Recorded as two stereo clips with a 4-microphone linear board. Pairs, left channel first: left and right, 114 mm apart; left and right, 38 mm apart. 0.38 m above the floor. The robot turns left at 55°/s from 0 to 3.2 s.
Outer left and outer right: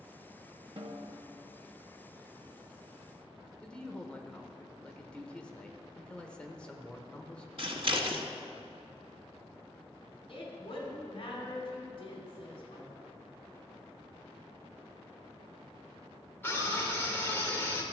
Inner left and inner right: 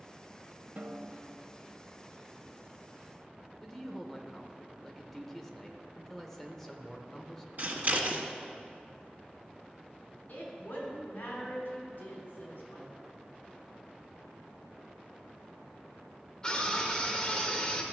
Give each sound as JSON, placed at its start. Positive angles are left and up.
{"t": 0.8, "sound": "a snare drum", "side_deg": -55, "distance_m": 0.8}
{"t": 3.6, "sound": "a man speaking", "side_deg": 10, "distance_m": 0.9}
{"t": 7.6, "sound": "scissors", "side_deg": -50, "distance_m": 1.3}
{"t": 10.3, "sound": "a woman speaking", "side_deg": 50, "distance_m": 3.5}
{"t": 16.4, "sound": "a scream", "side_deg": 20, "distance_m": 1.2}